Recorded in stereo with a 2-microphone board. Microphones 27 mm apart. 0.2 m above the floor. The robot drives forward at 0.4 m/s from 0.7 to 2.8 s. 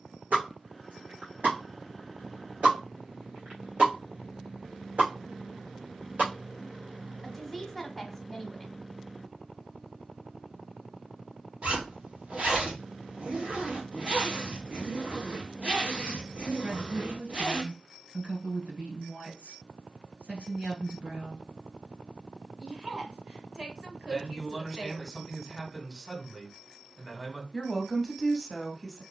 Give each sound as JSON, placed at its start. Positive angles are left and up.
{"t": 0.3, "sound": "a pop", "side_deg": -80, "distance_m": 2.0}
{"t": 7.2, "sound": "a woman speaking", "side_deg": 0, "distance_m": 1.0}
{"t": 11.6, "sound": "a zipper", "side_deg": -55, "distance_m": 2.5}
{"t": 16.6, "sound": "a woman speaking", "side_deg": -65, "distance_m": 3.0}
{"t": 22.6, "sound": "a woman speaking", "side_deg": -30, "distance_m": 1.2}
{"t": 24.1, "sound": "a man speaking", "side_deg": -5, "distance_m": 1.4}
{"t": 27.5, "sound": "a woman speaking", "side_deg": 20, "distance_m": 1.0}